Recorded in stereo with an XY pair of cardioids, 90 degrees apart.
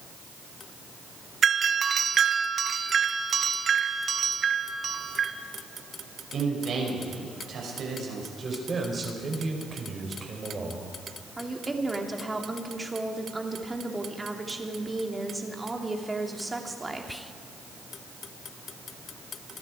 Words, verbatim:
In vain he tested his senses. Just then, some Indian canoes came along. Are you ignorant of how uncontrolled and undependable the average human being is in all the affairs of sex life?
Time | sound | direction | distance
1.4 | a doorbell | 50° right | 0.9 m
6.3 | a man speaking | 65° right | 6.5 m
8.4 | a man speaking | 40° right | 4.5 m
11.4 | a woman speaking | 15° right | 2.5 m
17.1 | whispering | straight ahead | 0.7 m